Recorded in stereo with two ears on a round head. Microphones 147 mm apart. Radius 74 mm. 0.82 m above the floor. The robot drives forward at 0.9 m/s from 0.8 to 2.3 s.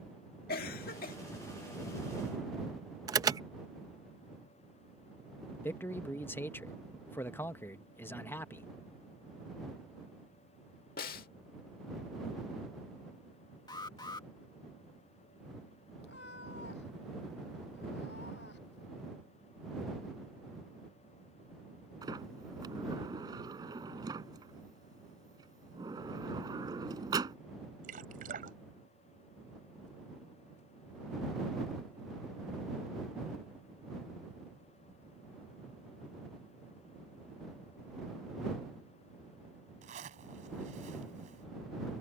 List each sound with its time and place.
0.5 s a cough: 60° left (ahead or behind); by 1.2 s 55° left (ahead or behind)
3.1 s an alarm: 20° right (ahead or behind)
5.6 s a man speaking: 15° left (ahead or behind)
11.0 s a snare drum: 60° left (ahead or behind)
13.7 s an alarm: 25° left (ahead or behind)
16.0 s a cat meowing: 75° left (ahead or behind)
22.0 s a sliding door: 25° right (ahead or behind)
27.8 s dripping: 50° right (ahead or behind)
39.8 s a zipper: 45° right (ahead or behind)